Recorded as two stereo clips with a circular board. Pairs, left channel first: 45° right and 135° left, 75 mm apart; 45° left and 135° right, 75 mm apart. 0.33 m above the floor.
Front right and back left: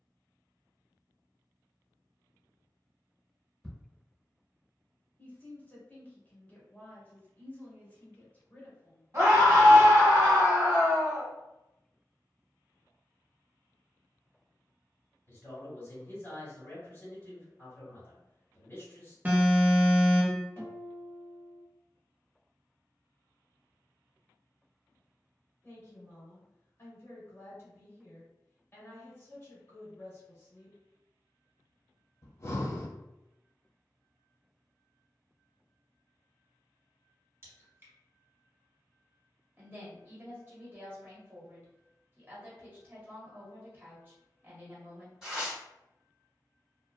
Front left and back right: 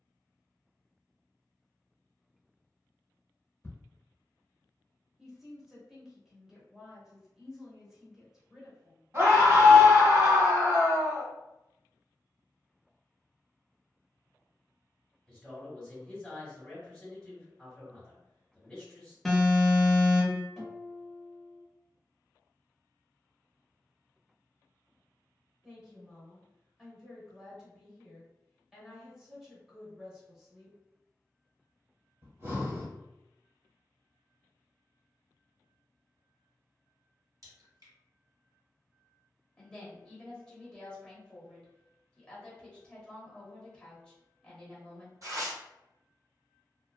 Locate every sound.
3.6 s ticking: 35° left, 0.8 m
5.2 s a woman speaking: 65° right, 0.9 m
9.1 s a scream: straight behind, 1.8 m
15.3 s a man speaking: 30° right, 1.6 m
19.2 s an alarm: 130° left, 0.6 m
20.6 s a guitar: 50° right, 1.4 m
25.6 s a woman speaking: 55° right, 1.2 m
32.2 s breathing: 85° right, 0.8 m
37.4 s a crack: 170° right, 1.0 m
39.6 s a woman speaking: 110° left, 1.1 m
45.2 s tearing paper: 145° right, 1.9 m